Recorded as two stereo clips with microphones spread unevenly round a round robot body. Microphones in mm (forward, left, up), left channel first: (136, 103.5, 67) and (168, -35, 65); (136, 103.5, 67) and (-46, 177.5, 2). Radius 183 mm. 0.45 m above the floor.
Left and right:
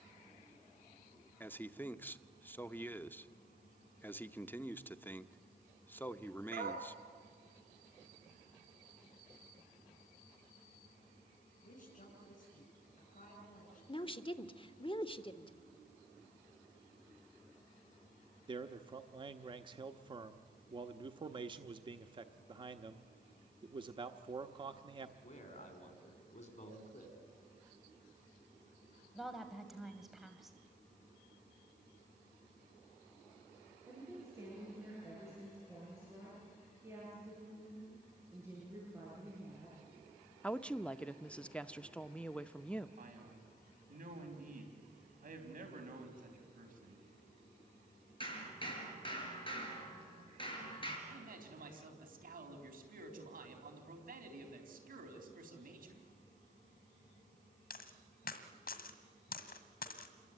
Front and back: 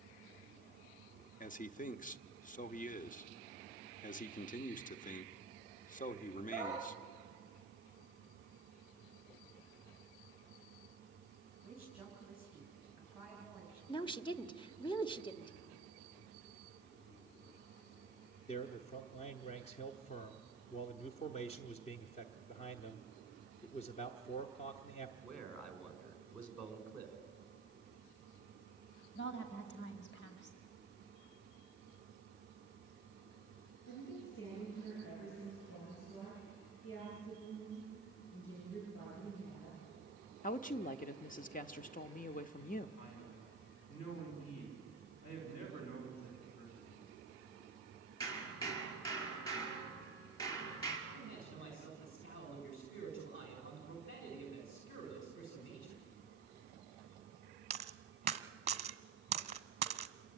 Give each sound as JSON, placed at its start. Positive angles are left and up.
{"t": 1.4, "sound": "a man speaking", "azimuth_deg": 30, "distance_m": 1.0}
{"t": 6.5, "sound": "a dog barking", "azimuth_deg": -100, "distance_m": 2.0}
{"t": 11.6, "sound": "a woman speaking", "azimuth_deg": 75, "distance_m": 6.0}
{"t": 13.9, "sound": "a woman speaking", "azimuth_deg": 55, "distance_m": 1.5}
{"t": 18.5, "sound": "a man speaking", "azimuth_deg": -90, "distance_m": 0.8}
{"t": 25.2, "sound": "a man speaking", "azimuth_deg": 65, "distance_m": 5.0}
{"t": 29.1, "sound": "a woman speaking", "azimuth_deg": 10, "distance_m": 3.0}
{"t": 33.9, "sound": "a woman speaking", "azimuth_deg": -5, "distance_m": 9.5}
{"t": 40.4, "sound": "a woman speaking", "azimuth_deg": 25, "distance_m": 0.8}
{"t": 43.0, "sound": "a man speaking", "azimuth_deg": -65, "distance_m": 4.5}
{"t": 48.2, "sound": "hammering", "azimuth_deg": 50, "distance_m": 6.0}
{"t": 51.1, "sound": "a man speaking", "azimuth_deg": -75, "distance_m": 4.0}
{"t": 57.7, "sound": "a dropped coin", "azimuth_deg": 100, "distance_m": 1.6}